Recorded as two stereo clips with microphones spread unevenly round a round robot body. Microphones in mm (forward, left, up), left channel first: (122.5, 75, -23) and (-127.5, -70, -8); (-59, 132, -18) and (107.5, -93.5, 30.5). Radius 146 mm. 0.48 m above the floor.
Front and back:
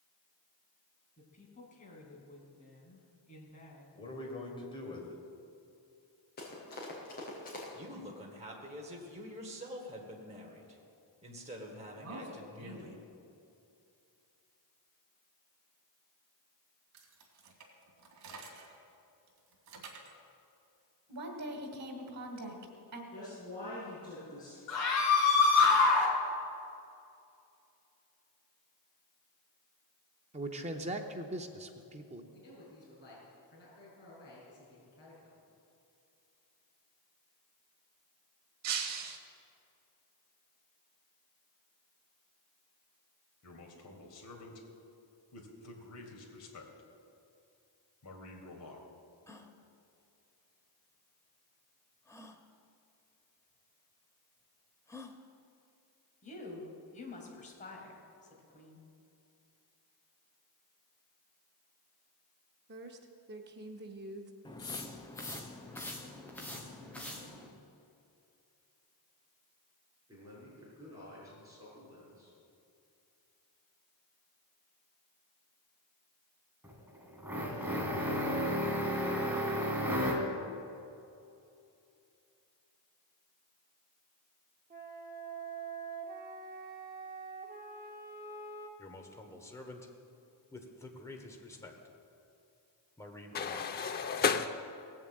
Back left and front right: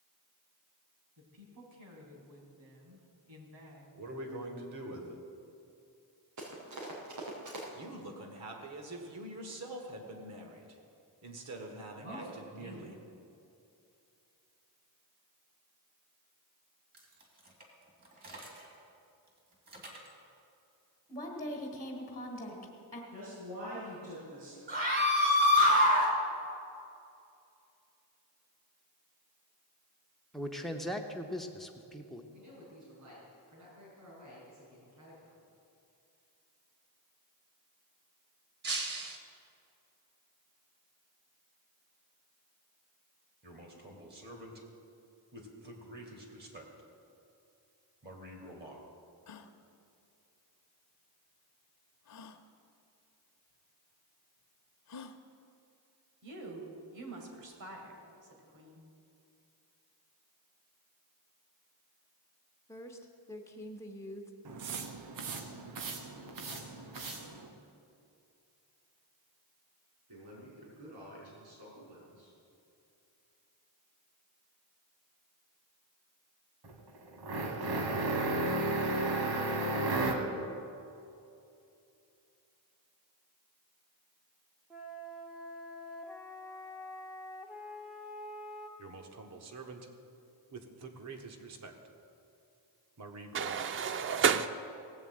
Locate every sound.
1.2 s a woman speaking: 35° right, 3.5 m
4.0 s a man speaking: 40° right, 2.5 m
6.4 s running footsteps: 30° right, 6 m; by 7.7 s 35° right, 5 m
7.8 s a man speaking: 85° right, 1.6 m
12.0 s a man speaking: 105° right, 4.5 m
16.9 s keys jangling: 115° right, 2.5 m
21.1 s a woman speaking: 165° right, 1.9 m
23.1 s a woman speaking: 35° right, 7 m
24.7 s a scream: straight ahead, 5 m
30.3 s a man speaking: 175° right, 0.7 m
32.3 s a man speaking: 25° right, 6 m
38.6 s breaking glass: 115° right, 1.3 m
43.4 s a man speaking: 5° left, 3 m
49.3 s a gasp: 110° left, 0.9 m
56.2 s a woman speaking: 35° right, 3 m
62.7 s a woman speaking: 175° right, 1.1 m
64.5 s footsteps: 45° right, 1.3 m; by 67.5 s 55° right, 3 m
70.1 s a man speaking: 70° right, 6 m
76.6 s a drill: 65° right, 2 m
84.7 s a flute: 165° right, 1.2 m
88.8 s a man speaking: 45° right, 1.4 m
93.3 s a sliding door: 10° right, 0.5 m